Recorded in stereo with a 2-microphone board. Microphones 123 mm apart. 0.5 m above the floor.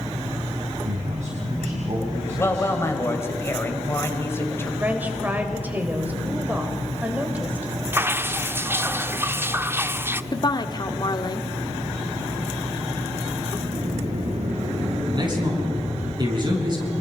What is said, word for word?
Well, well, my lord, said Perry, pouring his signature. French fried potatoes cooled off, unnoticed. Goodbye, Count Marlin. Next morning, he resumed his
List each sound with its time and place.
0.8 s a man speaking: 70° right (ahead or behind), 4 m
2.4 s a woman speaking: 20° left (ahead or behind), 3 m
4.8 s a woman speaking: 15° right (ahead or behind), 2.5 m
7.9 s dripping: 20° right (ahead or behind), 0.6 m
10.3 s a woman speaking: 35° left (ahead or behind), 0.9 m
13.5 s a sliding door: 65° right (ahead or behind), 3.5 m
15.1 s a man speaking: 35° right (ahead or behind), 6.5 m